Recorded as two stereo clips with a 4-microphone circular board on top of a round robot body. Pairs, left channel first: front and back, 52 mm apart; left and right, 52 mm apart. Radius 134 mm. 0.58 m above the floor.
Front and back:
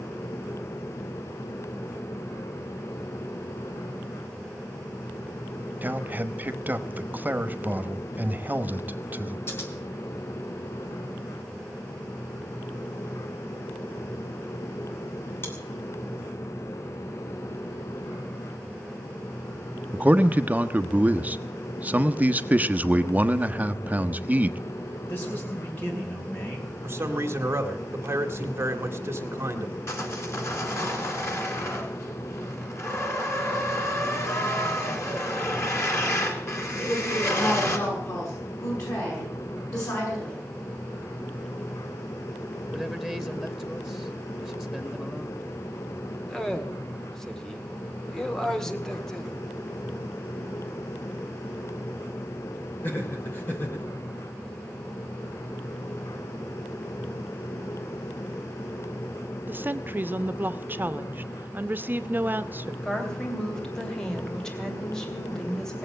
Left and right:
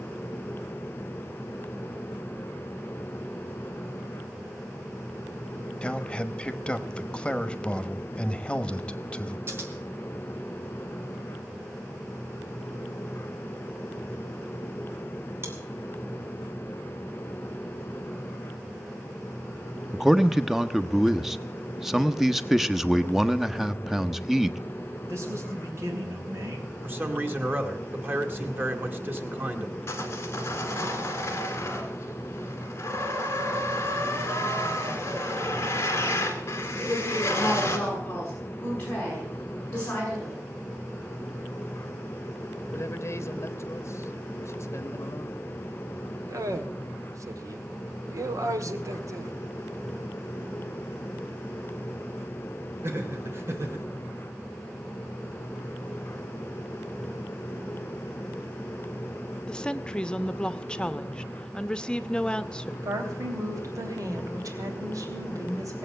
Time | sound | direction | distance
5.8 | a man speaking | 150° left | 1.3 m
9.5 | scissors | 45° right | 3.5 m
15.4 | chewing | 45° right | 3.5 m
19.9 | a man speaking | 170° right | 1.0 m
25.1 | a man speaking | 50° right | 6 m
26.8 | a man speaking | 140° right | 2 m
29.9 | sawing | 45° left | 1.8 m
36.8 | a woman speaking | 25° left | 7.5 m
42.7 | a man speaking | 80° left | 1.3 m
46.3 | a man speaking | 80° right | 1.9 m
52.8 | laughter | 50° right | 3.5 m
59.5 | a woman speaking | 155° left | 1.0 m
62.8 | a woman speaking | 80° right | 3 m